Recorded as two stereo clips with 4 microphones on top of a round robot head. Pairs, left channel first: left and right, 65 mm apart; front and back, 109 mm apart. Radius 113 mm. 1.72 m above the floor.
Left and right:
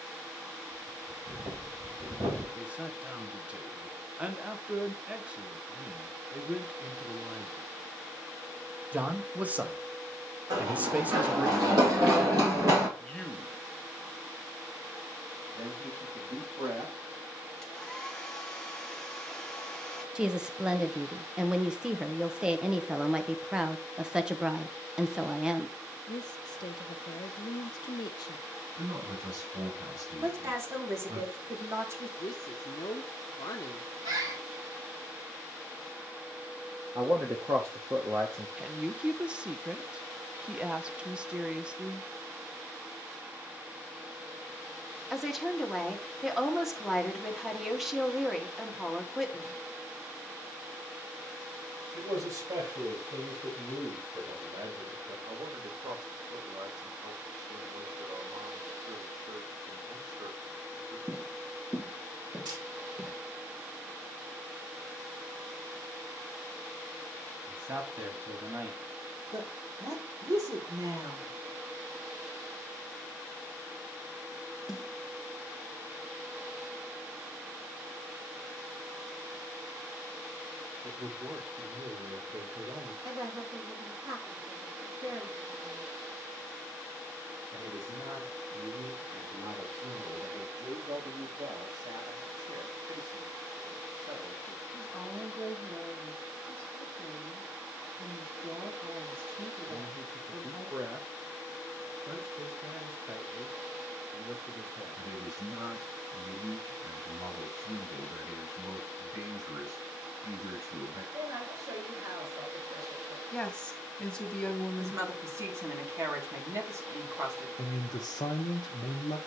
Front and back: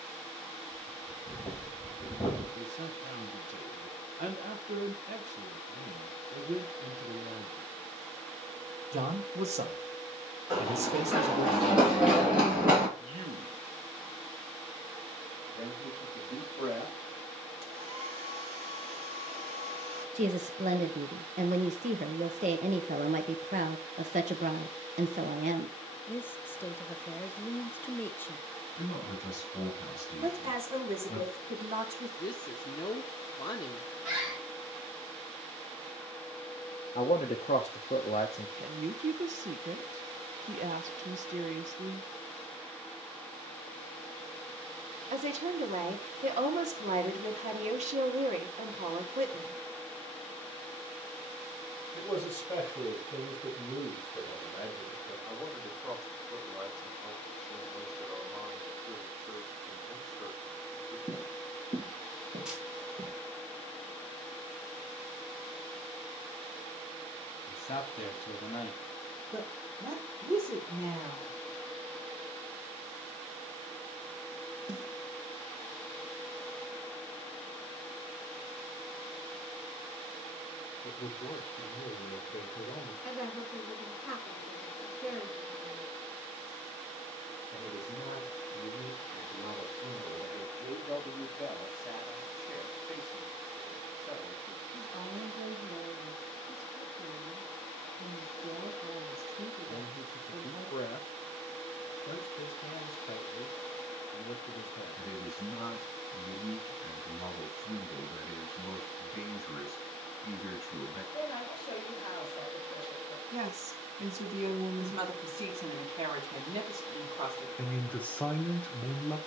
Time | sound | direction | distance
0.7 | breathing | 70° right | 6 m
2.5 | a man speaking | 160° right | 1.0 m
8.9 | a man speaking | 155° right | 1.3 m
10.5 | running footsteps | 90° right | 5.5 m
13.0 | a man speaking | 160° left | 1.1 m
15.5 | a man speaking | 95° right | 5 m
17.6 | a hair dryer | 165° left | 1.0 m
20.1 | a woman speaking | 165° right | 0.6 m
26.1 | a woman speaking | 70° left | 0.5 m
28.8 | a man speaking | 55° right | 3 m
30.2 | a woman speaking | 135° right | 2.5 m
32.2 | a woman speaking | 50° left | 0.6 m
34.0 | a bird | 100° right | 5.5 m
37.0 | a man speaking | 35° right | 0.5 m
38.6 | a woman speaking | 160° right | 0.5 m
45.1 | a woman speaking | 175° right | 1.9 m
51.9 | a man speaking | 70° right | 5.5 m
55.2 | a man speaking | 85° right | 1.5 m
61.1 | footsteps | 110° right | 1.8 m
62.5 | a camera shutter | 95° right | 2 m
67.5 | a man speaking | 35° right | 1.5 m
69.3 | a woman speaking | 115° right | 2.5 m
74.7 | a snare drum | 170° right | 1.0 m
80.8 | a man speaking | 45° right | 1.2 m
83.0 | a woman speaking | 90° right | 3.5 m
87.5 | a man speaking | 95° right | 4.5 m
90.6 | a man speaking | 90° right | 4.5 m
94.7 | a woman speaking | 130° right | 2.5 m
99.7 | a man speaking | 30° right | 1.0 m
105.0 | a man speaking | 65° right | 4 m
111.1 | a woman speaking | 55° right | 4.5 m
113.3 | a woman speaking | 165° left | 2.0 m
114.8 | a woman speaking | 135° right | 2.5 m
117.6 | a man speaking | 75° left | 0.8 m